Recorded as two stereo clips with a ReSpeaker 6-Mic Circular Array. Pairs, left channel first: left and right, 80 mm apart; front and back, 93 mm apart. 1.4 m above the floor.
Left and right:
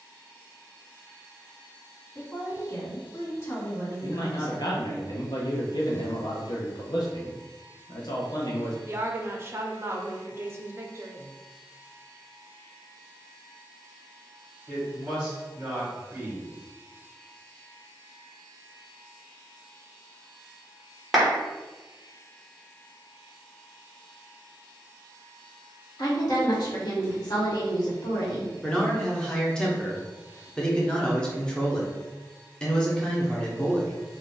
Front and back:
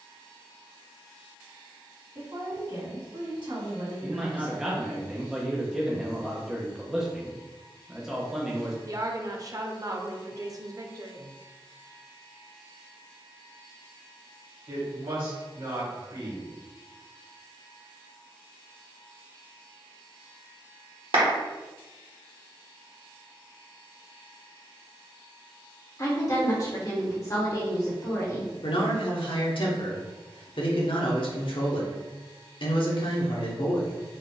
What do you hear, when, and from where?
2.1 s a woman speaking: 145° left, 1.8 m
4.0 s a man speaking: 95° left, 0.5 m
8.8 s a woman speaking: 140° right, 0.6 m
14.7 s a woman speaking: 165° right, 1.6 m
21.1 s a clap: 175° right, 1.1 m
26.0 s a woman speaking: 50° left, 1.4 m
28.6 s a man speaking: 10° left, 0.8 m